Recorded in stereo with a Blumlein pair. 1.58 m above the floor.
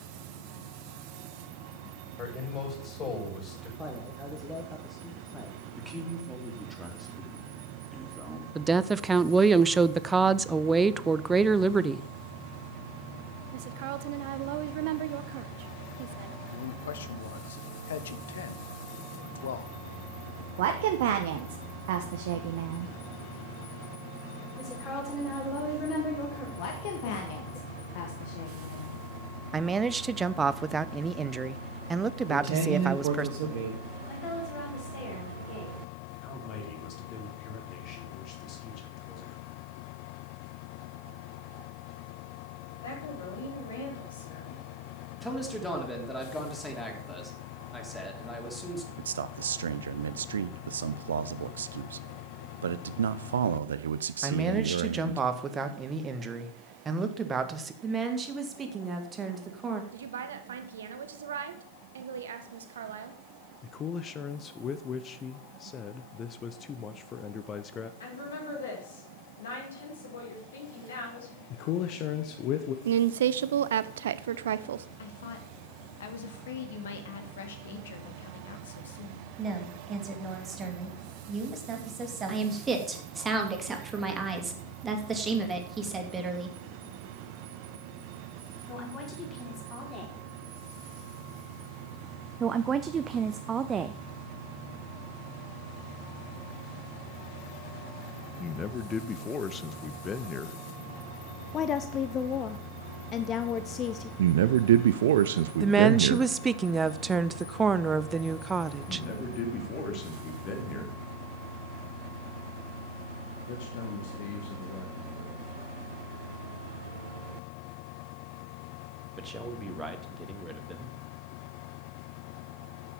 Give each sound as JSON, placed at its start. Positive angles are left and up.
{"t": 2.2, "sound": "a man speaking", "azimuth_deg": 30, "distance_m": 6.0}
{"t": 3.8, "sound": "a man speaking", "azimuth_deg": 10, "distance_m": 1.9}
{"t": 5.8, "sound": "a man speaking", "azimuth_deg": -5, "distance_m": 3.5}
{"t": 8.6, "sound": "a woman speaking", "azimuth_deg": -15, "distance_m": 0.6}
{"t": 13.5, "sound": "a woman speaking", "azimuth_deg": -45, "distance_m": 0.9}
{"t": 16.5, "sound": "a man speaking", "azimuth_deg": 60, "distance_m": 1.1}
{"t": 20.6, "sound": "a woman speaking", "azimuth_deg": -55, "distance_m": 1.1}
{"t": 24.6, "sound": "a woman speaking", "azimuth_deg": 30, "distance_m": 5.0}
{"t": 26.6, "sound": "a woman speaking", "azimuth_deg": 50, "distance_m": 1.5}
{"t": 29.5, "sound": "a man speaking", "azimuth_deg": -15, "distance_m": 0.6}
{"t": 32.3, "sound": "a man speaking", "azimuth_deg": -50, "distance_m": 2.0}
{"t": 34.1, "sound": "a woman speaking", "azimuth_deg": 40, "distance_m": 4.5}
{"t": 36.2, "sound": "a man speaking", "azimuth_deg": 40, "distance_m": 4.0}
{"t": 42.7, "sound": "a woman speaking", "azimuth_deg": 65, "distance_m": 4.5}
{"t": 45.2, "sound": "a man speaking", "azimuth_deg": 5, "distance_m": 3.5}
{"t": 49.0, "sound": "a man speaking", "azimuth_deg": -65, "distance_m": 0.7}
{"t": 54.2, "sound": "a man speaking", "azimuth_deg": -20, "distance_m": 1.6}
{"t": 57.8, "sound": "a woman speaking", "azimuth_deg": -20, "distance_m": 2.5}
{"t": 59.9, "sound": "a woman speaking", "azimuth_deg": -65, "distance_m": 1.6}
{"t": 63.6, "sound": "a man speaking", "azimuth_deg": 25, "distance_m": 0.8}
{"t": 68.0, "sound": "a woman speaking", "azimuth_deg": 65, "distance_m": 5.0}
{"t": 71.5, "sound": "a man speaking", "azimuth_deg": 40, "distance_m": 1.0}
{"t": 72.8, "sound": "a woman speaking", "azimuth_deg": -60, "distance_m": 0.7}
{"t": 75.0, "sound": "a woman speaking", "azimuth_deg": 60, "distance_m": 2.5}
{"t": 79.4, "sound": "a woman speaking", "azimuth_deg": -25, "distance_m": 3.0}
{"t": 82.3, "sound": "a woman speaking", "azimuth_deg": -15, "distance_m": 2.5}
{"t": 88.7, "sound": "a woman speaking", "azimuth_deg": 25, "distance_m": 5.0}
{"t": 92.4, "sound": "a woman speaking", "azimuth_deg": -20, "distance_m": 0.6}
{"t": 98.4, "sound": "a man speaking", "azimuth_deg": 20, "distance_m": 0.7}
{"t": 101.5, "sound": "a woman speaking", "azimuth_deg": 30, "distance_m": 0.7}
{"t": 104.2, "sound": "a man speaking", "azimuth_deg": -60, "distance_m": 0.5}
{"t": 105.6, "sound": "a woman speaking", "azimuth_deg": -15, "distance_m": 0.7}
{"t": 108.9, "sound": "a man speaking", "azimuth_deg": 35, "distance_m": 2.5}
{"t": 113.5, "sound": "a man speaking", "azimuth_deg": 50, "distance_m": 2.0}
{"t": 119.2, "sound": "a man speaking", "azimuth_deg": -5, "distance_m": 1.9}